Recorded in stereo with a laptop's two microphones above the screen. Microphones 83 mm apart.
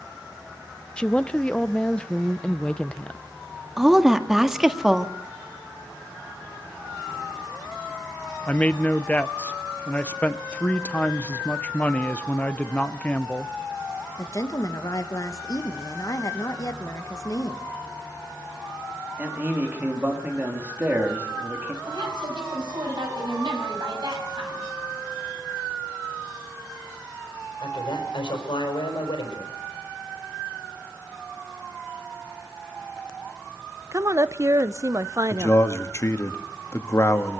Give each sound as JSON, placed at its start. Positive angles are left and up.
{"t": 1.0, "sound": "a woman speaking", "side_deg": 10, "distance_m": 0.7}
{"t": 3.8, "sound": "a woman speaking", "side_deg": -5, "distance_m": 1.6}
{"t": 8.5, "sound": "a man speaking", "side_deg": 20, "distance_m": 0.7}
{"t": 14.2, "sound": "a woman speaking", "side_deg": 45, "distance_m": 1.3}
{"t": 19.2, "sound": "a man speaking", "side_deg": -20, "distance_m": 2.5}
{"t": 21.9, "sound": "a woman speaking", "side_deg": -60, "distance_m": 5.5}
{"t": 27.6, "sound": "a man speaking", "side_deg": 80, "distance_m": 5.0}
{"t": 33.9, "sound": "a woman speaking", "side_deg": -35, "distance_m": 0.6}
{"t": 35.3, "sound": "a man speaking", "side_deg": 35, "distance_m": 1.7}